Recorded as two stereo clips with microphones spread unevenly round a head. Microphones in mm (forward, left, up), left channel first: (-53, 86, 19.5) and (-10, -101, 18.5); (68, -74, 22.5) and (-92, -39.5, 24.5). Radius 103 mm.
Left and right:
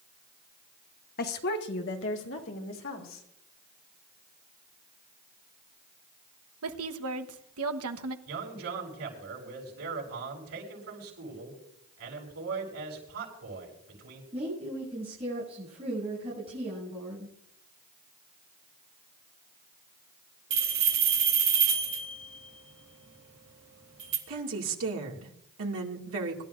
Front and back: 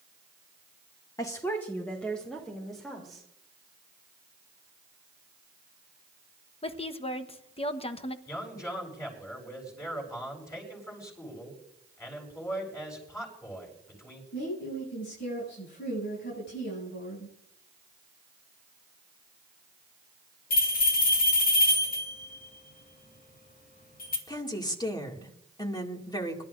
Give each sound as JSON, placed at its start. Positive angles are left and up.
{"t": 1.2, "sound": "a woman speaking", "azimuth_deg": 60, "distance_m": 1.2}
{"t": 6.6, "sound": "a woman speaking", "azimuth_deg": -70, "distance_m": 1.2}
{"t": 8.3, "sound": "a man speaking", "azimuth_deg": -85, "distance_m": 7.5}
{"t": 14.3, "sound": "a woman speaking", "azimuth_deg": -15, "distance_m": 8.5}
{"t": 20.5, "sound": "a bell", "azimuth_deg": -45, "distance_m": 3.0}
{"t": 24.3, "sound": "a woman speaking", "azimuth_deg": -80, "distance_m": 2.5}